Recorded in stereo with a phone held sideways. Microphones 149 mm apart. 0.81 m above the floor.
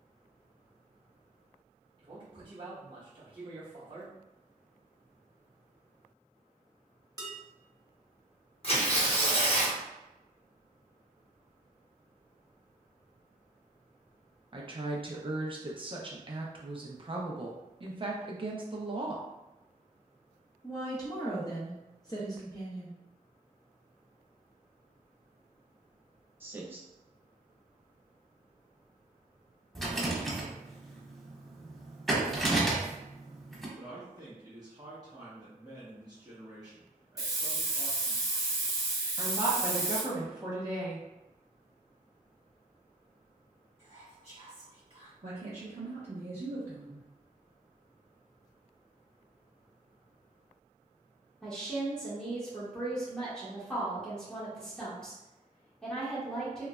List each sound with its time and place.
2.0 s a man speaking: 35° right (ahead or behind), 1.2 m
7.2 s dishes clattering: 25° right (ahead or behind), 0.8 m
8.6 s tearing paper: 40° left (ahead or behind), 0.8 m
14.5 s a woman speaking: 35° right (ahead or behind), 0.5 m
20.6 s a woman speaking: 25° left (ahead or behind), 0.5 m
26.4 s a man speaking: 15° right (ahead or behind), 0.5 m
29.8 s a rattle: centre (ahead or behind), 0.8 m
33.8 s a man speaking: 25° right (ahead or behind), 1.0 m
37.2 s a hiss: 20° left (ahead or behind), 0.8 m
39.2 s a woman speaking: 25° right (ahead or behind), 1.1 m
43.8 s whispering: 40° right (ahead or behind), 1.6 m
45.2 s a woman speaking: 50° right (ahead or behind), 0.8 m
51.4 s a woman speaking: 5° left (ahead or behind), 0.9 m